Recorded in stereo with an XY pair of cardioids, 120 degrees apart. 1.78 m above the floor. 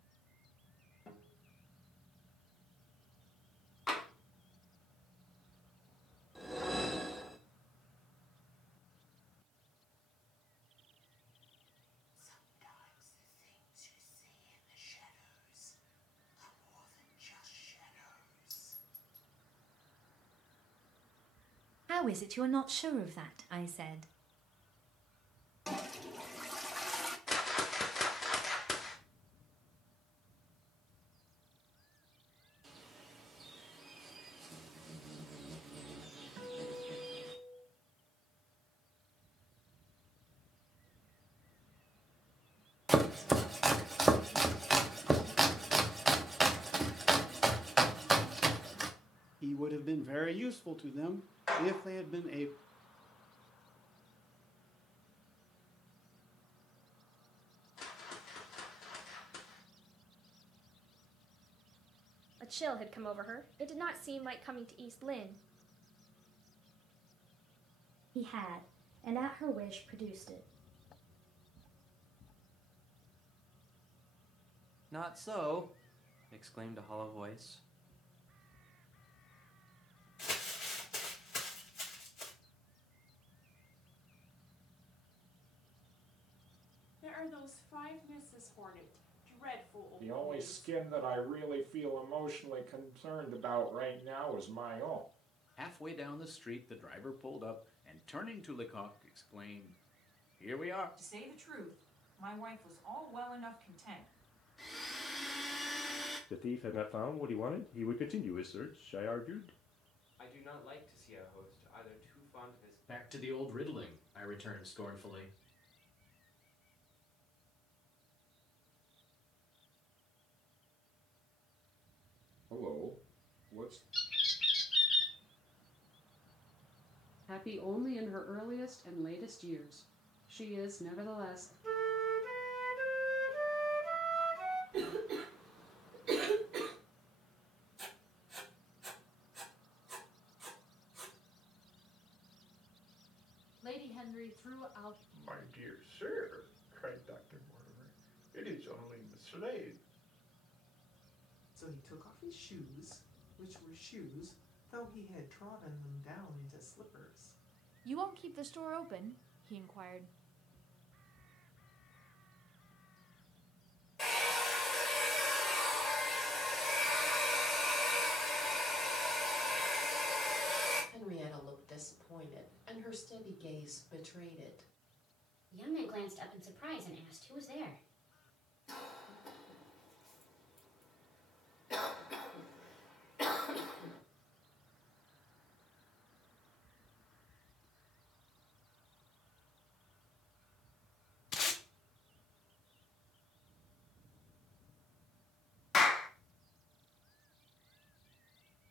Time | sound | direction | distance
1.1 | a guitar | 30° left | 2.5 m
3.9 | tapping | 30° left | 1.6 m
6.3 | a whoosh | straight ahead | 0.7 m
12.2 | whispering | 60° left | 1.6 m
18.5 | a clink | 30° left | 3.5 m
21.9 | a woman speaking | 55° right | 0.6 m
25.7 | a toilet flushing | 5° left | 0.7 m
27.3 | a whoosh | 20° left | 0.9 m
32.6 | a bird | 25° right | 1.1 m
36.4 | a guitar | 70° right | 1.6 m
42.9 | chopping | 15° right | 0.6 m
49.4 | a man speaking | 5° right | 0.7 m
51.5 | a gunshot | 25° left | 2.5 m
57.8 | a whoosh | 60° left | 1.4 m
62.4 | a woman speaking | 40° right | 0.7 m
68.2 | a woman speaking | 65° right | 0.7 m
74.9 | a man speaking | 15° right | 0.8 m
80.2 | crumpling | 55° left | 3 m
87.0 | a woman speaking | 60° left | 2.0 m
90.0 | a man speaking | 70° right | 0.8 m
95.6 | a man speaking | 15° left | 0.9 m
101.0 | a woman speaking | 40° right | 2 m
104.6 | a blender | 10° left | 0.8 m
106.3 | a man speaking | 45° left | 0.5 m
110.2 | a man speaking | 55° left | 2.5 m
112.9 | a man speaking | 30° left | 1.8 m
122.5 | a man speaking | 65° right | 0.9 m
123.9 | a bird | 25° left | 3.5 m
127.3 | a woman speaking | straight ahead | 0.8 m
131.6 | a flute | 15° right | 1.4 m
134.7 | a cough | 55° right | 1.5 m
137.8 | writing | 15° right | 1.7 m
143.6 | a woman speaking | 45° left | 2.0 m
145.1 | a man speaking | 10° left | 2.5 m
151.6 | a woman speaking | 60° left | 2.0 m
157.8 | a woman speaking | 55° right | 0.5 m
164.0 | a hair dryer | 35° left | 3 m
170.9 | a woman speaking | 40° left | 3 m
175.5 | a woman speaking | 20° left | 3.5 m
178.7 | a cough | 35° left | 3 m
191.3 | tape being pulled | 45° left | 0.8 m
195.7 | a clap | 45° left | 1.0 m